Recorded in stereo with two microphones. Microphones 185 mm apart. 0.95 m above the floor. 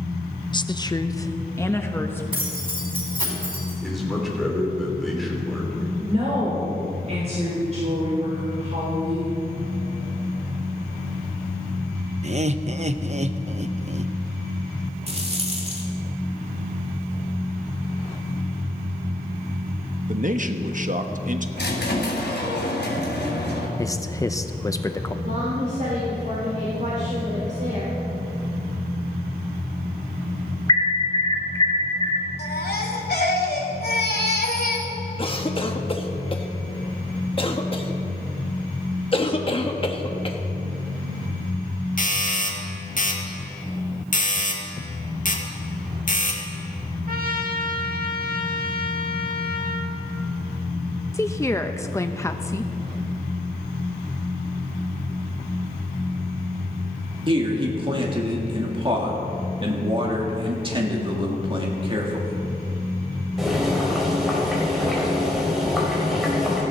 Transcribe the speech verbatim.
It's the truth, and it hurts. It's much better that they should learn. No, answered the jewelry worker hollowly. The nation was shocked into... Hist, hist, whispered the colt. Mom, he studied before he made quite sure that it was there. See here, exclaimed Patsy. Here he planted it in a pot and watered and tended the little plant carefully.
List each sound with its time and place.
0.5 s a woman speaking: 25° left (ahead or behind), 0.5 m; by 2.2 s 10° left (ahead or behind), 1.4 m
2.3 s keys jangling: 30° right (ahead or behind), 5.5 m
3.8 s a man speaking: centre (ahead or behind), 3.5 m
6.0 s a woman speaking: 40° right (ahead or behind), 4 m
12.2 s laughter: 40° right (ahead or behind), 0.7 m
15.1 s a rattle: 35° right (ahead or behind), 1.9 m
20.1 s a man speaking: 50° right (ahead or behind), 1.0 m
21.6 s a squeak: 75° left (ahead or behind), 3 m
23.8 s a man speaking: 20° left (ahead or behind), 0.6 m
25.2 s a woman speaking: 45° right (ahead or behind), 3.5 m
30.7 s an alarm: 25° left (ahead or behind), 1.1 m
32.4 s a baby crying: 70° left (ahead or behind), 1.9 m
35.2 s a cough: 30° left (ahead or behind), 1.2 m
42.0 s a doorbell: 50° left (ahead or behind), 2 m
47.1 s a trumpet: 55° right (ahead or behind), 1.5 m
51.1 s a woman speaking: 15° left (ahead or behind), 0.5 m
57.3 s a man speaking: 30° right (ahead or behind), 2 m
63.4 s boiling: centre (ahead or behind), 4.5 m